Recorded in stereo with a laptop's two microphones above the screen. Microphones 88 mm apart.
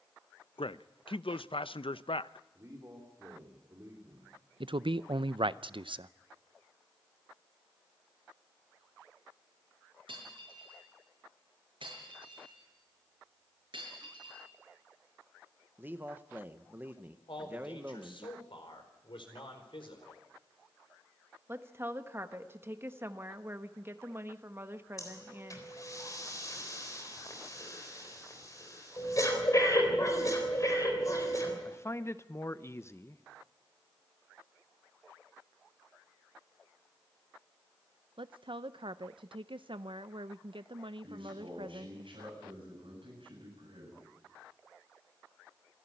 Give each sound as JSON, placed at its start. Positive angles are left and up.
{"t": 0.6, "sound": "a man speaking", "side_deg": 85, "distance_m": 0.5}
{"t": 2.5, "sound": "a man speaking", "side_deg": -35, "distance_m": 2.5}
{"t": 4.6, "sound": "a man speaking", "side_deg": -70, "distance_m": 0.5}
{"t": 10.1, "sound": "breaking glass", "side_deg": -70, "distance_m": 7.5}
{"t": 15.8, "sound": "a man speaking", "side_deg": -25, "distance_m": 0.9}
{"t": 17.3, "sound": "a man speaking", "side_deg": 75, "distance_m": 4.0}
{"t": 21.5, "sound": "a woman speaking", "side_deg": -30, "distance_m": 1.0}
{"t": 25.0, "sound": "breathing", "side_deg": 35, "distance_m": 3.5}
{"t": 31.6, "sound": "a man speaking", "side_deg": 30, "distance_m": 0.9}
{"t": 38.2, "sound": "a woman speaking", "side_deg": -75, "distance_m": 0.5}
{"t": 41.0, "sound": "a man speaking", "side_deg": -65, "distance_m": 9.0}